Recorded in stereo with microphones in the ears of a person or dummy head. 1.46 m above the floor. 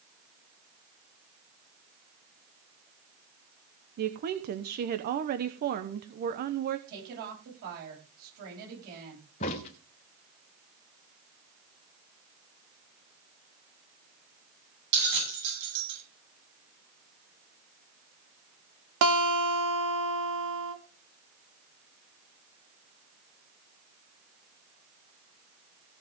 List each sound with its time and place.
4.0 s a woman speaking: 50° right (ahead or behind), 1.0 m
6.9 s a woman speaking: 55° right (ahead or behind), 9 m
9.4 s a crack: 25° left (ahead or behind), 0.9 m
14.9 s a bell: 65° right (ahead or behind), 7.5 m
19.0 s a guitar: 75° right (ahead or behind), 2 m